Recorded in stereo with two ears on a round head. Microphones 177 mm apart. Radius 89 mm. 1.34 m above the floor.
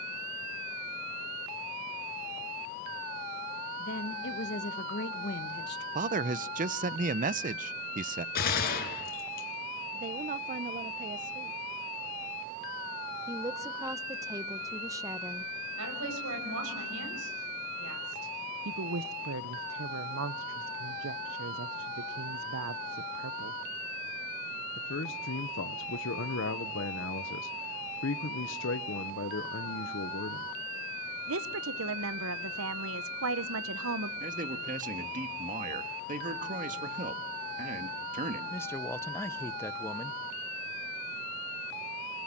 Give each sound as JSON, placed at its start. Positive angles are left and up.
{"t": 3.8, "sound": "a woman speaking", "side_deg": 55, "distance_m": 1.2}
{"t": 6.0, "sound": "a man speaking", "side_deg": -40, "distance_m": 0.6}
{"t": 8.3, "sound": "a gunshot", "side_deg": 50, "distance_m": 3.0}
{"t": 9.9, "sound": "a woman speaking", "side_deg": -40, "distance_m": 0.6}
{"t": 13.3, "sound": "a woman speaking", "side_deg": -15, "distance_m": 1.0}
{"t": 15.8, "sound": "a woman speaking", "side_deg": -90, "distance_m": 6.5}
{"t": 18.6, "sound": "a woman speaking", "side_deg": -80, "distance_m": 0.5}
{"t": 24.8, "sound": "a man speaking", "side_deg": 65, "distance_m": 1.0}
{"t": 31.3, "sound": "a woman speaking", "side_deg": -75, "distance_m": 0.9}
{"t": 34.2, "sound": "a man speaking", "side_deg": -45, "distance_m": 1.6}
{"t": 38.5, "sound": "a man speaking", "side_deg": 15, "distance_m": 0.8}